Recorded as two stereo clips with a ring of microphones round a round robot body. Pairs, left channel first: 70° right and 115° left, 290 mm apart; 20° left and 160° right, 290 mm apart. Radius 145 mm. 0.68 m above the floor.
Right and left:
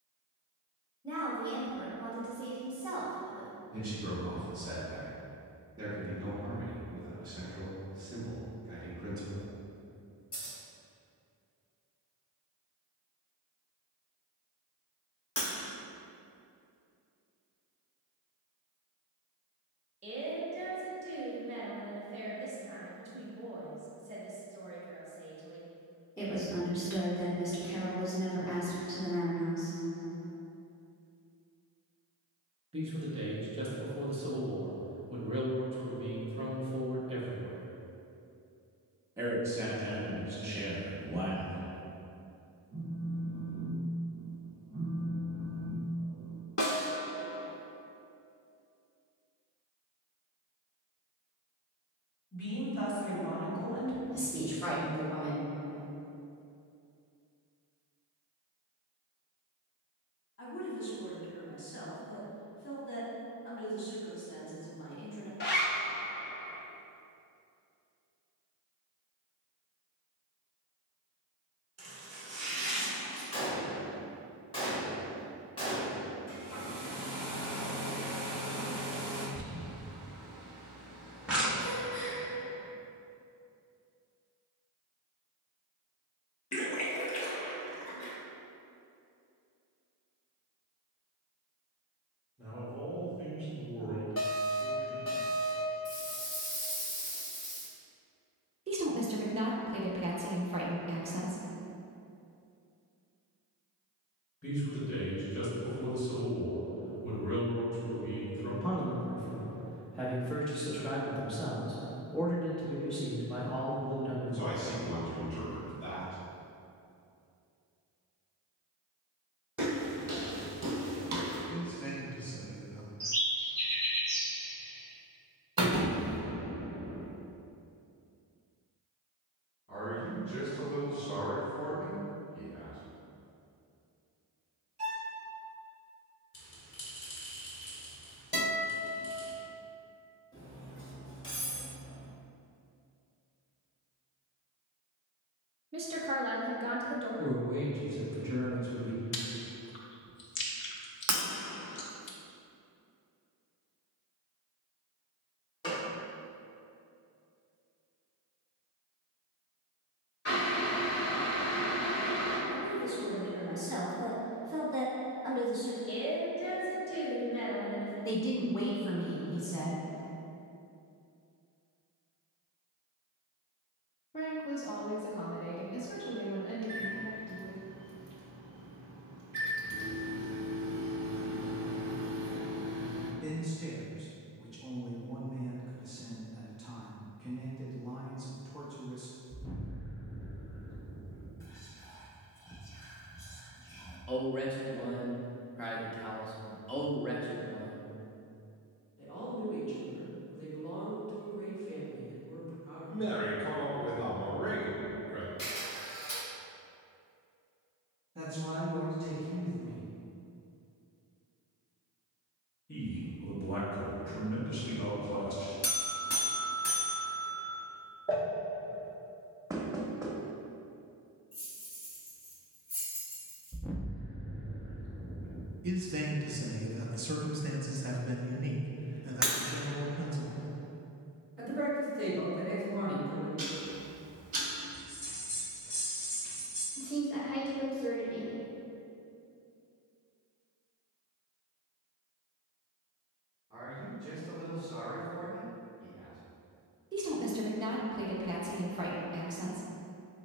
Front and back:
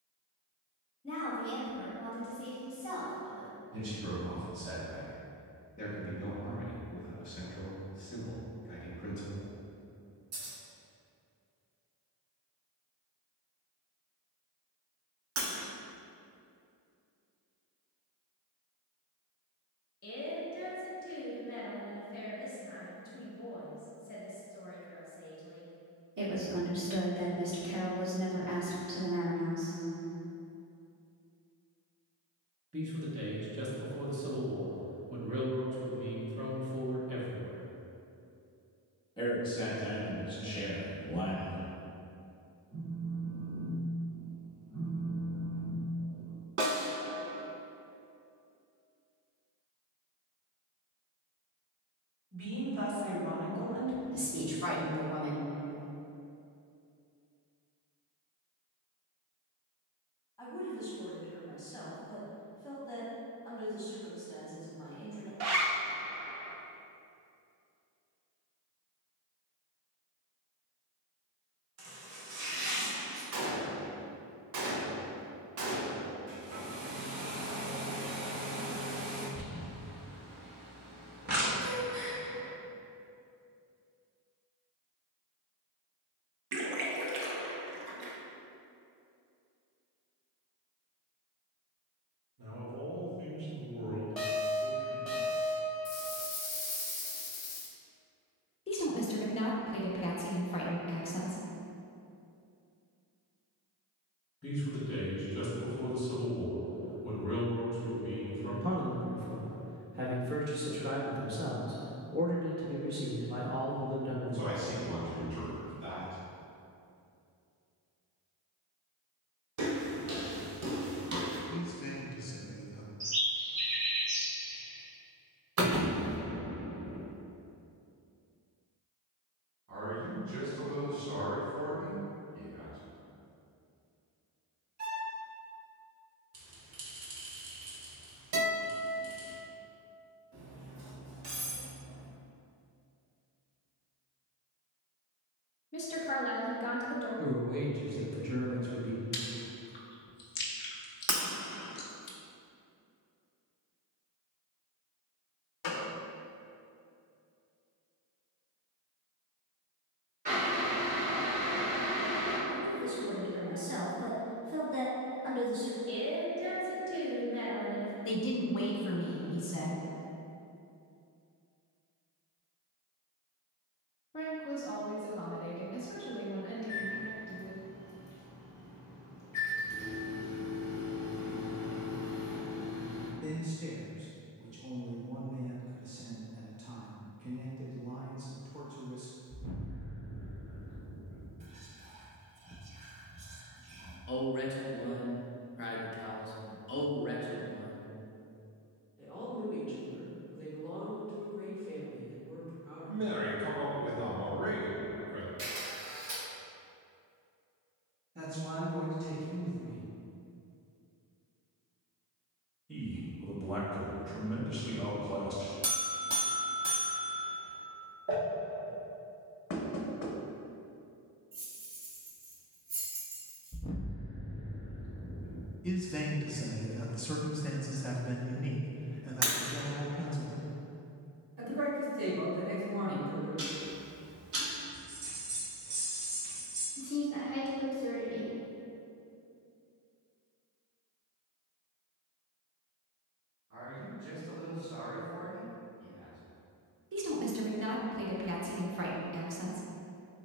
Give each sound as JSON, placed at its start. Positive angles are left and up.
{"t": 1.0, "sound": "a woman speaking", "azimuth_deg": 60, "distance_m": 1.1}
{"t": 3.7, "sound": "a man speaking", "azimuth_deg": -175, "distance_m": 1.6}
{"t": 5.8, "sound": "a man speaking", "azimuth_deg": 55, "distance_m": 0.7}
{"t": 10.3, "sound": "scissors", "azimuth_deg": -125, "distance_m": 1.9}
{"t": 15.4, "sound": "breaking glass", "azimuth_deg": -135, "distance_m": 1.3}
{"t": 20.0, "sound": "a woman speaking", "azimuth_deg": 60, "distance_m": 1.0}
{"t": 26.2, "sound": "a woman speaking", "azimuth_deg": -150, "distance_m": 1.8}
{"t": 32.7, "sound": "a man speaking", "azimuth_deg": 165, "distance_m": 0.7}
{"t": 39.2, "sound": "a man speaking", "azimuth_deg": 55, "distance_m": 0.8}
{"t": 42.7, "sound": "a phone buzzing", "azimuth_deg": 170, "distance_m": 0.9}
{"t": 46.6, "sound": "a snare drum", "azimuth_deg": -115, "distance_m": 0.9}
{"t": 52.3, "sound": "a woman speaking", "azimuth_deg": -125, "distance_m": 1.6}
{"t": 54.1, "sound": "a woman speaking", "azimuth_deg": -145, "distance_m": 1.9}
{"t": 60.4, "sound": "a woman speaking", "azimuth_deg": -50, "distance_m": 1.1}
{"t": 65.4, "sound": "a zipper", "azimuth_deg": -120, "distance_m": 0.6}
{"t": 71.8, "sound": "chopping", "azimuth_deg": 180, "distance_m": 1.5}
{"t": 73.3, "sound": "a gunshot", "azimuth_deg": -140, "distance_m": 0.7}
{"t": 76.3, "sound": "a hair dryer", "azimuth_deg": -125, "distance_m": 1.6}
{"t": 79.3, "sound": "crumpling", "azimuth_deg": -165, "distance_m": 1.1}
{"t": 81.6, "sound": "a gasp", "azimuth_deg": -140, "distance_m": 1.5}
{"t": 86.5, "sound": "a splash", "azimuth_deg": -135, "distance_m": 0.6}
{"t": 92.4, "sound": "a man speaking", "azimuth_deg": -160, "distance_m": 1.4}
{"t": 94.2, "sound": "an alarm", "azimuth_deg": -65, "distance_m": 0.9}
{"t": 95.8, "sound": "a rattle", "azimuth_deg": 5, "distance_m": 0.8}
{"t": 98.7, "sound": "a woman speaking", "azimuth_deg": 70, "distance_m": 0.5}
{"t": 104.4, "sound": "a man speaking", "azimuth_deg": -25, "distance_m": 1.3}
{"t": 108.6, "sound": "a man speaking", "azimuth_deg": -155, "distance_m": 0.9}
{"t": 114.3, "sound": "a man speaking", "azimuth_deg": -130, "distance_m": 1.3}
{"t": 119.6, "sound": "footsteps", "azimuth_deg": -165, "distance_m": 1.7}
{"t": 121.5, "sound": "a man speaking", "azimuth_deg": 15, "distance_m": 0.5}
{"t": 123.0, "sound": "a bird", "azimuth_deg": 180, "distance_m": 1.2}
{"t": 125.6, "sound": "a thud", "azimuth_deg": -175, "distance_m": 1.3}
{"t": 129.7, "sound": "a man speaking", "azimuth_deg": -120, "distance_m": 1.8}
{"t": 134.8, "sound": "a violin", "azimuth_deg": 165, "distance_m": 0.6}
{"t": 136.3, "sound": "a bell", "azimuth_deg": -120, "distance_m": 1.0}
{"t": 138.3, "sound": "a guitar", "azimuth_deg": -135, "distance_m": 1.9}
{"t": 140.3, "sound": "cutlery clinking", "azimuth_deg": -140, "distance_m": 1.3}
{"t": 145.7, "sound": "a woman speaking", "azimuth_deg": 65, "distance_m": 0.5}
{"t": 147.2, "sound": "a man speaking", "azimuth_deg": -175, "distance_m": 0.8}
{"t": 149.1, "sound": "chewing", "azimuth_deg": -25, "distance_m": 0.5}
{"t": 151.1, "sound": "breaking glass", "azimuth_deg": 140, "distance_m": 0.7}
{"t": 155.6, "sound": "a gunshot", "azimuth_deg": 5, "distance_m": 0.6}
{"t": 160.2, "sound": "boiling", "azimuth_deg": -105, "distance_m": 1.1}
{"t": 162.5, "sound": "a woman speaking", "azimuth_deg": 180, "distance_m": 0.8}
{"t": 165.9, "sound": "a woman speaking", "azimuth_deg": -130, "distance_m": 1.3}
{"t": 168.1, "sound": "a woman speaking", "azimuth_deg": 5, "distance_m": 0.7}
{"t": 174.1, "sound": "a woman speaking", "azimuth_deg": -25, "distance_m": 0.5}
{"t": 176.6, "sound": "a microwave", "azimuth_deg": 100, "distance_m": 0.7}
{"t": 183.2, "sound": "a man speaking", "azimuth_deg": -160, "distance_m": 0.6}
{"t": 189.3, "sound": "an explosion", "azimuth_deg": -145, "distance_m": 1.7}
{"t": 191.4, "sound": "whispering", "azimuth_deg": -135, "distance_m": 0.5}
{"t": 194.1, "sound": "a man speaking", "azimuth_deg": 15, "distance_m": 0.6}
{"t": 199.0, "sound": "a woman speaking", "azimuth_deg": -55, "distance_m": 1.1}
{"t": 202.9, "sound": "a man speaking", "azimuth_deg": -140, "distance_m": 1.6}
{"t": 205.4, "sound": "a camera shutter", "azimuth_deg": -135, "distance_m": 1.8}
{"t": 208.2, "sound": "a man speaking", "azimuth_deg": 170, "distance_m": 1.0}
{"t": 212.7, "sound": "a man speaking", "azimuth_deg": -65, "distance_m": 1.2}
{"t": 215.6, "sound": "a buzzer", "azimuth_deg": -95, "distance_m": 1.4}
{"t": 218.1, "sound": "crumpling", "azimuth_deg": -140, "distance_m": 1.4}
{"t": 219.5, "sound": "knocking", "azimuth_deg": 35, "distance_m": 0.7}
{"t": 221.3, "sound": "keys jangling", "azimuth_deg": -140, "distance_m": 1.6}
{"t": 223.5, "sound": "an explosion", "azimuth_deg": 10, "distance_m": 0.5}
{"t": 225.6, "sound": "a man speaking", "azimuth_deg": 110, "distance_m": 0.5}
{"t": 229.2, "sound": "breaking glass", "azimuth_deg": -160, "distance_m": 1.3}
{"t": 231.4, "sound": "a man speaking", "azimuth_deg": -160, "distance_m": 1.8}
{"t": 233.4, "sound": "ticking", "azimuth_deg": 170, "distance_m": 1.1}
{"t": 234.7, "sound": "a bell", "azimuth_deg": -125, "distance_m": 1.7}
{"t": 236.8, "sound": "a woman speaking", "azimuth_deg": 20, "distance_m": 0.9}
{"t": 243.5, "sound": "a man speaking", "azimuth_deg": -175, "distance_m": 2.0}
{"t": 246.9, "sound": "a woman speaking", "azimuth_deg": 180, "distance_m": 0.7}